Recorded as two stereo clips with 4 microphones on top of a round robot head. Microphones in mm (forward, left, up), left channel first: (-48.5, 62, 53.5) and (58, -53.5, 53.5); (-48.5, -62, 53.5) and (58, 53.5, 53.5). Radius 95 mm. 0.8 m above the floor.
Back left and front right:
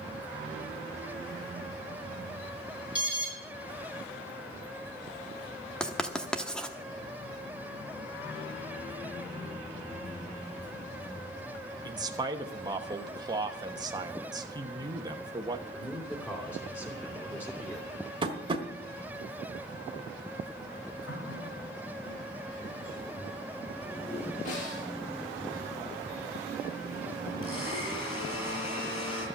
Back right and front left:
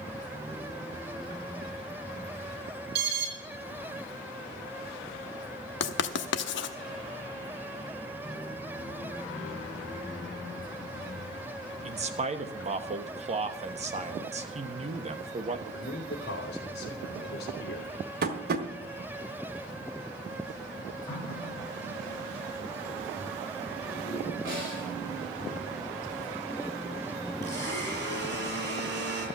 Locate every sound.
3.0 s an alarm: 70° left, 4.5 m
5.8 s writing: 140° right, 0.9 m
11.8 s a man speaking: 10° left, 1.1 m
15.7 s a man speaking: 150° right, 3 m
18.2 s tapping: 15° left, 1.4 m
21.1 s a running tap: 155° left, 4.5 m
24.4 s a snare drum: 85° left, 9.5 m
27.4 s a blender: 75° left, 6.5 m